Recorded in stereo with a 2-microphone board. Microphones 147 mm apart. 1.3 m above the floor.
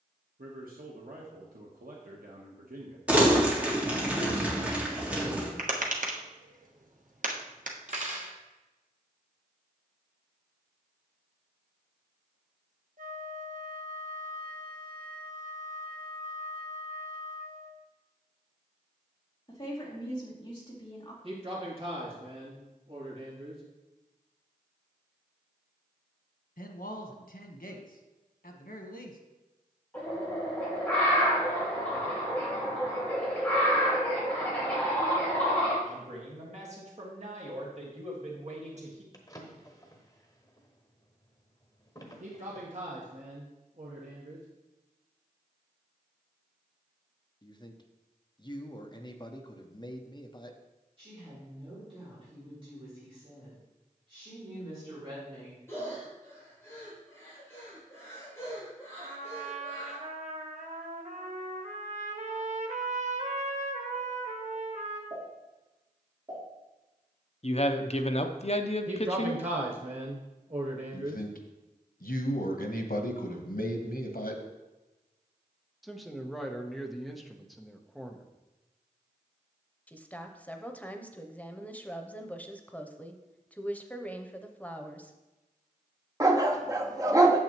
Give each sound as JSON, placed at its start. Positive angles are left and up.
{"t": 0.4, "sound": "a man speaking", "side_deg": -80, "distance_m": 1.0}
{"t": 3.1, "sound": "crumpling", "side_deg": -10, "distance_m": 1.8}
{"t": 5.6, "sound": "tapping", "side_deg": -65, "distance_m": 1.0}
{"t": 7.9, "sound": "cutlery clinking", "side_deg": -55, "distance_m": 1.1}
{"t": 13.0, "sound": "a flute", "side_deg": -70, "distance_m": 0.6}
{"t": 19.5, "sound": "a woman speaking", "side_deg": 30, "distance_m": 2.5}
{"t": 21.2, "sound": "a man speaking", "side_deg": -40, "distance_m": 2.5}
{"t": 26.6, "sound": "a man speaking", "side_deg": 80, "distance_m": 1.2}
{"t": 29.9, "sound": "a bird", "side_deg": 10, "distance_m": 3.0}
{"t": 35.9, "sound": "a man speaking", "side_deg": -50, "distance_m": 1.7}
{"t": 39.1, "sound": "a drawer", "side_deg": 25, "distance_m": 1.1}
{"t": 42.2, "sound": "a man speaking", "side_deg": -60, "distance_m": 1.2}
{"t": 47.4, "sound": "a man speaking", "side_deg": 30, "distance_m": 0.8}
{"t": 51.0, "sound": "a woman speaking", "side_deg": -35, "distance_m": 4.0}
{"t": 55.7, "sound": "breathing", "side_deg": 20, "distance_m": 3.5}
{"t": 59.0, "sound": "a trumpet", "side_deg": -55, "distance_m": 1.0}
{"t": 65.1, "sound": "a pop", "side_deg": -30, "distance_m": 3.5}
{"t": 67.4, "sound": "a man speaking", "side_deg": 45, "distance_m": 0.6}
{"t": 68.9, "sound": "a man speaking", "side_deg": -50, "distance_m": 0.9}
{"t": 70.9, "sound": "a man speaking", "side_deg": 85, "distance_m": 1.1}
{"t": 75.8, "sound": "a man speaking", "side_deg": 0, "distance_m": 0.8}
{"t": 79.9, "sound": "a woman speaking", "side_deg": 10, "distance_m": 0.6}
{"t": 86.2, "sound": "a dog barking", "side_deg": -25, "distance_m": 0.7}